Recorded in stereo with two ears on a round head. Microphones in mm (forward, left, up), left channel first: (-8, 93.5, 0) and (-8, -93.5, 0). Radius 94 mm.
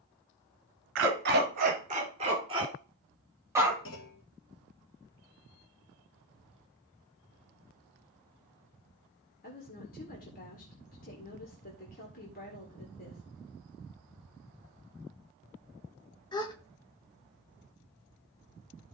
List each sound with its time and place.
0.9 s a dog barking: 60° right (ahead or behind), 1.8 m; by 3.8 s 10° right (ahead or behind), 4 m
3.9 s a clunk: 60° left (ahead or behind), 2.5 m
9.4 s a woman speaking: 40° left (ahead or behind), 2 m
16.3 s a gasp: 20° left (ahead or behind), 1.0 m